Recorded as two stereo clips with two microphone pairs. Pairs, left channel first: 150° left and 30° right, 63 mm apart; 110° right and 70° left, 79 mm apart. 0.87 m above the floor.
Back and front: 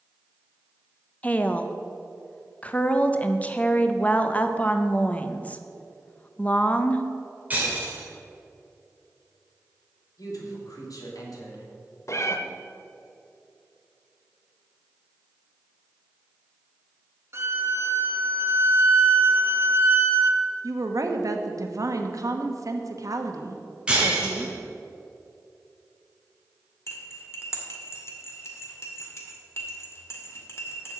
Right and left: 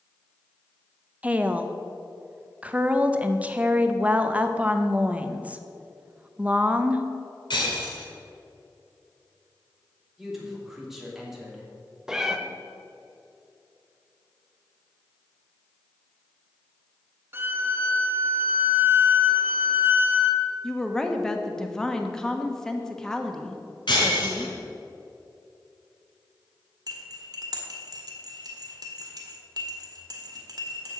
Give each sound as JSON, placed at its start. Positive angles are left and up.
{"t": 1.2, "sound": "a woman speaking", "azimuth_deg": 110, "distance_m": 0.6}
{"t": 7.5, "sound": "breaking glass", "azimuth_deg": -95, "distance_m": 2.0}
{"t": 10.2, "sound": "a man speaking", "azimuth_deg": 155, "distance_m": 2.5}
{"t": 12.1, "sound": "a cat meowing", "azimuth_deg": 145, "distance_m": 0.7}
{"t": 17.3, "sound": "a violin", "azimuth_deg": 10, "distance_m": 1.3}
{"t": 20.6, "sound": "a woman speaking", "azimuth_deg": -25, "distance_m": 1.0}
{"t": 23.9, "sound": "breaking glass", "azimuth_deg": -105, "distance_m": 2.0}
{"t": 26.9, "sound": "cutlery clinking", "azimuth_deg": 105, "distance_m": 1.7}